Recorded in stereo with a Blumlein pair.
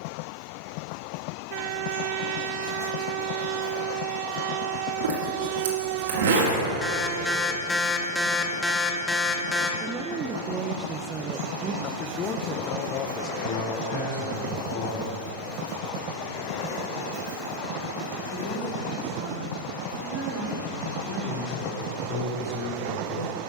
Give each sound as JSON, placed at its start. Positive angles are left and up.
{"t": 5.0, "sound": "a zipper", "azimuth_deg": -65, "distance_m": 2.0}
{"t": 6.8, "sound": "an alarm", "azimuth_deg": 10, "distance_m": 1.2}
{"t": 9.8, "sound": "a woman speaking", "azimuth_deg": -25, "distance_m": 0.6}
{"t": 11.8, "sound": "a man speaking", "azimuth_deg": 30, "distance_m": 0.6}
{"t": 13.4, "sound": "a man speaking", "azimuth_deg": 45, "distance_m": 4.0}
{"t": 18.3, "sound": "a woman speaking", "azimuth_deg": 65, "distance_m": 4.0}
{"t": 21.1, "sound": "a man speaking", "azimuth_deg": 35, "distance_m": 3.5}